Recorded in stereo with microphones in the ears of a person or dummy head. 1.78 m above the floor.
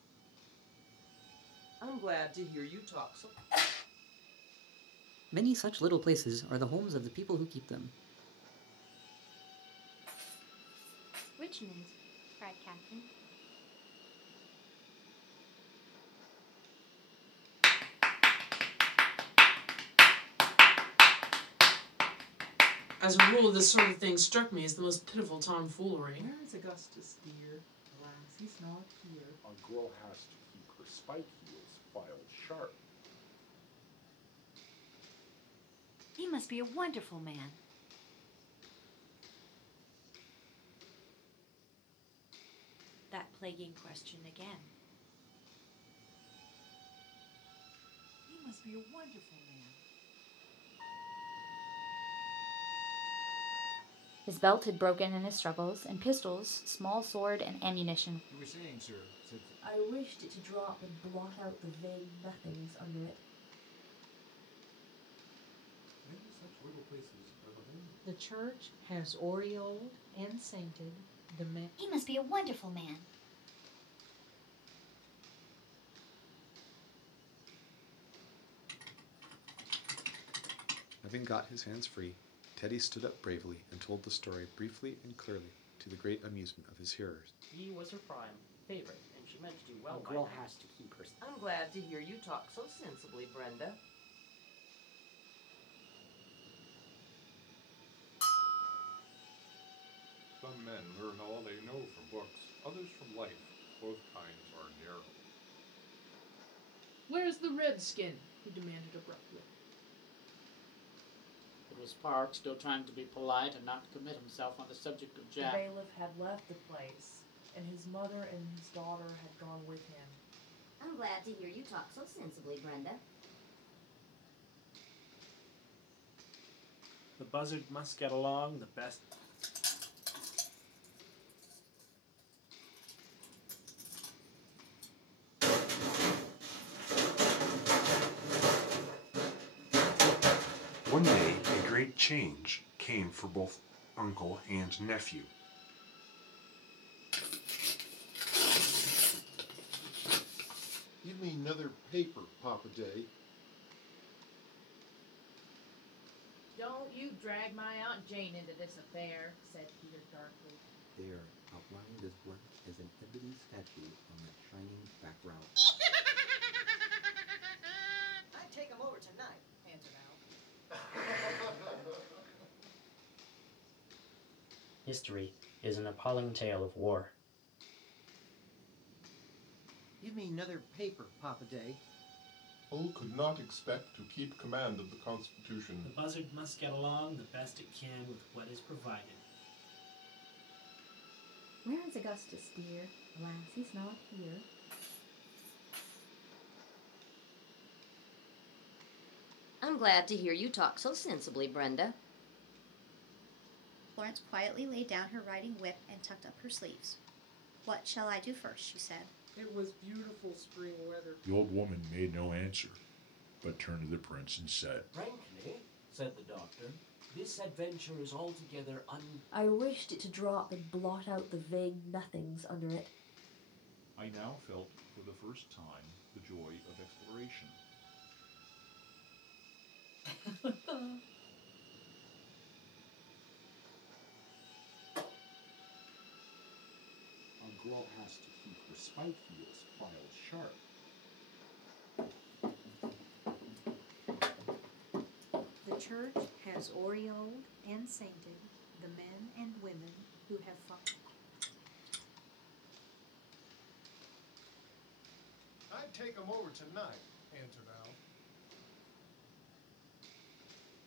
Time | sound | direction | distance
1.8 | a woman speaking | 20° right (ahead or behind) | 0.6 m
3.4 | a crack | 45° left (ahead or behind) | 1.2 m
5.3 | a man speaking | 75° right (ahead or behind) | 0.5 m
10.1 | keys jangling | 15° right (ahead or behind) | 0.8 m
11.4 | a woman speaking | 10° right (ahead or behind) | 0.9 m
17.6 | a clap | 5° right (ahead or behind) | 0.6 m
23.0 | a woman speaking | 75° right (ahead or behind) | 2.5 m
26.2 | a woman speaking | 80° right | 1.8 m
29.4 | a man speaking | 15° left (ahead or behind) | 1.0 m
36.2 | a woman speaking | 5° left (ahead or behind) | 0.7 m
43.1 | a woman speaking | centre (ahead or behind) | 1.1 m
48.3 | a woman speaking | 40° right (ahead or behind) | 2.5 m
50.8 | a trumpet | centre (ahead or behind) | 1.9 m
54.3 | a woman speaking | 15° right (ahead or behind) | 0.6 m
58.3 | a man speaking | 55° left (ahead or behind) | 1.9 m
59.6 | a woman speaking | 30° right (ahead or behind) | 2.5 m
66.0 | a man speaking | 50° right (ahead or behind) | 2 m
68.0 | a woman speaking | 30° right (ahead or behind) | 1.0 m
71.8 | a woman speaking | centre (ahead or behind) | 1.6 m
78.7 | writing | 25° right (ahead or behind) | 3 m
81.0 | a man speaking | 55° left (ahead or behind) | 0.7 m
87.5 | a woman speaking | 10° left (ahead or behind) | 1.3 m
89.9 | a man speaking | 5° right (ahead or behind) | 1.0 m
91.2 | a woman speaking | 5° left (ahead or behind) | 1.2 m
98.2 | a bell | 30° left (ahead or behind) | 1.0 m
100.4 | a man speaking | 20° right (ahead or behind) | 0.9 m
107.1 | a woman speaking | 50° right (ahead or behind) | 0.6 m
111.7 | a man speaking | 20° left (ahead or behind) | 1.1 m
115.4 | a woman speaking | 40° right (ahead or behind) | 1.7 m
120.8 | a woman speaking | 55° right (ahead or behind) | 1.1 m
127.2 | a man speaking | 10° left (ahead or behind) | 0.9 m
129.1 | chewing | 20° left (ahead or behind) | 1.9 m
135.4 | a rattle | 65° right (ahead or behind) | 1.3 m
140.9 | a man speaking | 5° left (ahead or behind) | 1.2 m
147.1 | tearing paper | 15° left (ahead or behind) | 1.1 m
151.0 | a man speaking | 25° left (ahead or behind) | 0.9 m
156.6 | a woman speaking | 15° left (ahead or behind) | 1.1 m
161.0 | a man speaking | 60° right (ahead or behind) | 0.8 m
165.6 | laughter | 75° right (ahead or behind) | 0.5 m
168.3 | a man speaking | 75° right (ahead or behind) | 2.5 m
170.3 | laughter | 10° right (ahead or behind) | 1.7 m
174.9 | a man speaking | 10° left (ahead or behind) | 1.6 m
180.0 | a man speaking | 5° right (ahead or behind) | 0.5 m
182.7 | a man speaking | 20° right (ahead or behind) | 1.5 m
185.8 | a man speaking | 75° right (ahead or behind) | 2.5 m
191.7 | a woman speaking | 20° right (ahead or behind) | 0.6 m
194.7 | keys jangling | 25° right (ahead or behind) | 3 m
199.6 | a woman speaking | 50° left (ahead or behind) | 0.7 m
204.0 | a woman speaking | 45° right (ahead or behind) | 0.5 m
209.4 | a woman speaking | 80° right | 1.9 m
211.2 | a man speaking | 40° right (ahead or behind) | 0.6 m
214.9 | a man speaking | 15° right (ahead or behind) | 2 m
219.3 | a woman speaking | 20° left (ahead or behind) | 0.7 m
224.0 | a man speaking | 50° right (ahead or behind) | 0.6 m
230.1 | a giggle | 10° left (ahead or behind) | 1.4 m
234.9 | a thud | 15° right (ahead or behind) | 1.4 m
237.4 | a man speaking | 65° right (ahead or behind) | 2 m
242.0 | running footsteps | 25° left (ahead or behind) | 1.9 m
245.7 | a woman speaking | 50° right (ahead or behind) | 0.8 m
250.9 | chewing | 65° right (ahead or behind) | 2.0 m
255.7 | a man speaking | 60° left (ahead or behind) | 1.2 m